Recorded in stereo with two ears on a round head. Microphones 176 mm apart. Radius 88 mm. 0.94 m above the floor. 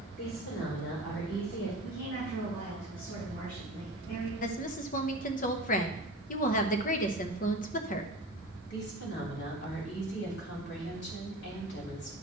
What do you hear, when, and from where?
0.2 s a woman speaking: 70° left (ahead or behind), 3 m
1.8 s a woman speaking: 75° left (ahead or behind), 5.5 m
4.4 s a woman speaking: 40° left (ahead or behind), 0.9 m
8.7 s a woman speaking: 60° left (ahead or behind), 3 m